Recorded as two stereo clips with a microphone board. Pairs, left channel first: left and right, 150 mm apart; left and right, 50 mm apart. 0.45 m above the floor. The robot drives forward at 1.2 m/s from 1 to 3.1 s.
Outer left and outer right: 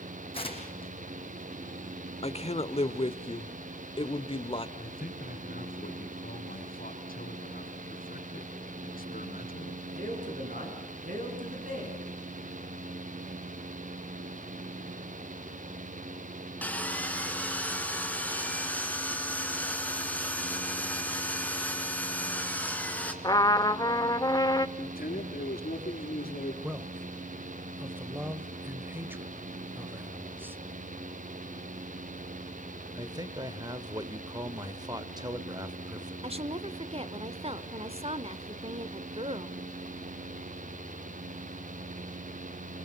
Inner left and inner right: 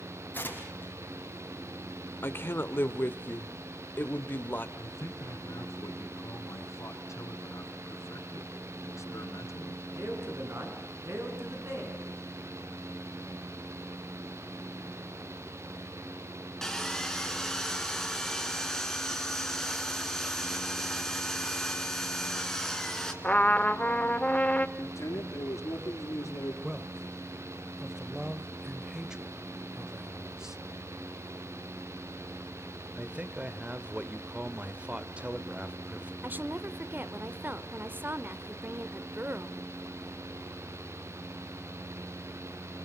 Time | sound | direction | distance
0.3 | tearing paper | 35° left (ahead or behind) | 6 m
2.2 | a man speaking | 40° left (ahead or behind) | 1.3 m
4.8 | a man speaking | 70° left (ahead or behind) | 5.5 m
9.9 | a man speaking | 65° right (ahead or behind) | 7 m
16.6 | sawing | 10° left (ahead or behind) | 3 m
23.2 | a trumpet | 25° left (ahead or behind) | 1.3 m
24.8 | a man speaking | 75° left (ahead or behind) | 6.5 m
26.6 | a man speaking | 15° right (ahead or behind) | 1.7 m
32.9 | a man speaking | 25° right (ahead or behind) | 1.7 m
36.2 | a woman speaking | 40° right (ahead or behind) | 1.3 m